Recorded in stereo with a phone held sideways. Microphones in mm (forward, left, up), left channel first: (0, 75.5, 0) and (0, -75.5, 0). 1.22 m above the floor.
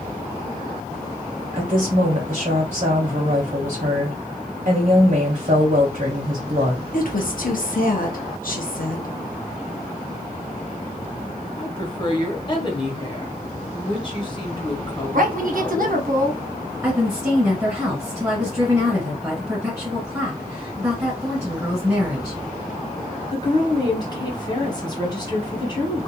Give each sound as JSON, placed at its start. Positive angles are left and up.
{"t": 1.5, "sound": "a woman speaking", "side_deg": -55, "distance_m": 0.9}
{"t": 6.9, "sound": "a woman speaking", "side_deg": 65, "distance_m": 0.6}
{"t": 11.6, "sound": "a woman speaking", "side_deg": 30, "distance_m": 1.0}
{"t": 15.1, "sound": "a woman speaking", "side_deg": -65, "distance_m": 0.9}
{"t": 16.8, "sound": "a woman speaking", "side_deg": -15, "distance_m": 1.4}
{"t": 23.3, "sound": "a woman speaking", "side_deg": 30, "distance_m": 1.1}